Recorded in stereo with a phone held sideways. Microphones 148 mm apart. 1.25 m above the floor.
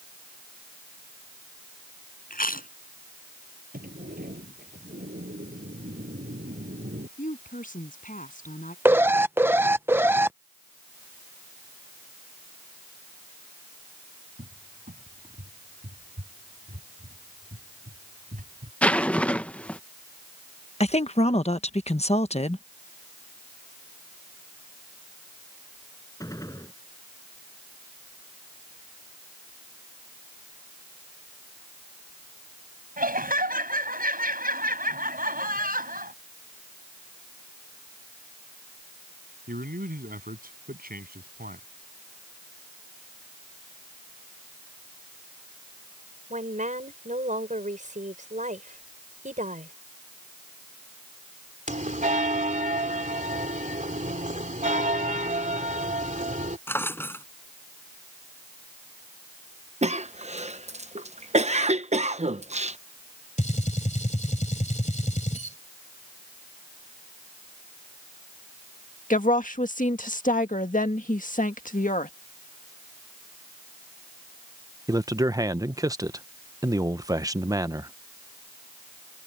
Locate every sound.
2.3 s chewing: 70° left (ahead or behind)
3.7 s a sliding door: 85° right
7.2 s a woman speaking: 65° left (ahead or behind)
8.8 s an alarm: 15° right (ahead or behind)
14.4 s a cupboard door: 65° right (ahead or behind)
18.8 s a zipper: 10° left (ahead or behind)
20.8 s a woman speaking: 45° left (ahead or behind)
26.2 s a gunshot: 25° left (ahead or behind)
33.0 s laughter: 75° right (ahead or behind)
39.5 s a man speaking: 85° right
46.3 s a woman speaking: 60° right (ahead or behind)
51.7 s a bell: 60° right (ahead or behind)
56.7 s a drawer: 15° left (ahead or behind)
59.8 s a cough: 50° right (ahead or behind)
63.4 s a gunshot: 55° left (ahead or behind)
69.1 s a woman speaking: 65° left (ahead or behind)
74.9 s a man speaking: 25° right (ahead or behind)